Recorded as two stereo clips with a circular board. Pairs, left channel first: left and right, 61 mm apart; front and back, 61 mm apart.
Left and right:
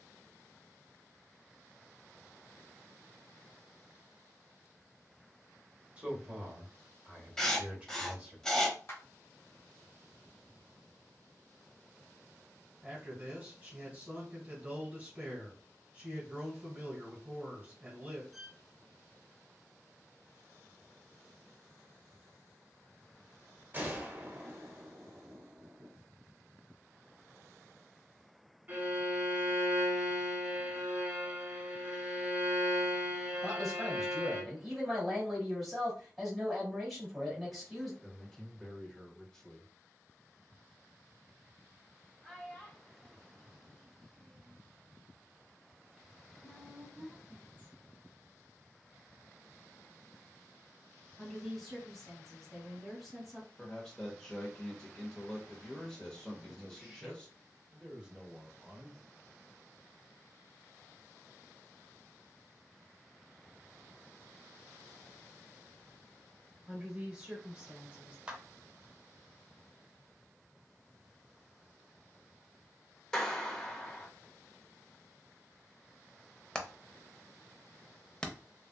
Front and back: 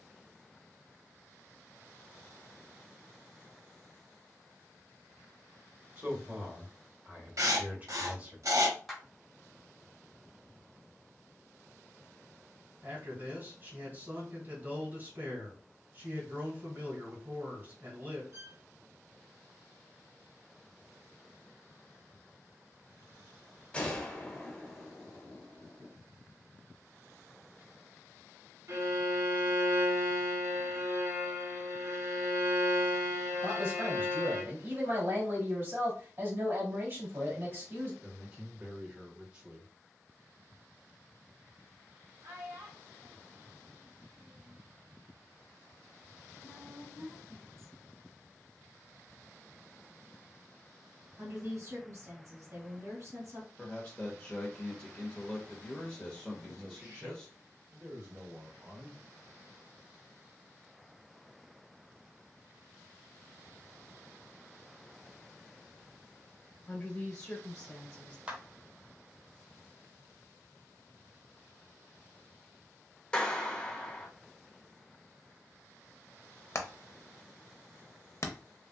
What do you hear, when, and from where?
6.0 s a man speaking: 140° right, 1.5 m
7.4 s writing: 170° left, 0.7 m
8.9 s a clap: 90° left, 1.5 m
12.8 s a man speaking: 150° right, 1.9 m
18.3 s a violin: 170° left, 1.4 m
23.7 s a gunshot: 60° right, 0.9 m
28.7 s a violin: 155° right, 1.3 m
33.4 s a man speaking: straight behind, 1.9 m
38.0 s a man speaking: 155° left, 1.1 m
42.2 s a child speaking: 170° left, 1.5 m
46.4 s a woman speaking: 60° left, 0.9 m
51.2 s a woman speaking: 175° left, 1.6 m
53.6 s a man speaking: 35° left, 0.8 m
56.4 s a man speaking: 165° right, 1.7 m
66.7 s a woman speaking: 45° right, 1.6 m
68.3 s a clap: 145° right, 0.7 m
73.1 s a clap: 25° left, 0.7 m
76.5 s hammering: 15° left, 0.6 m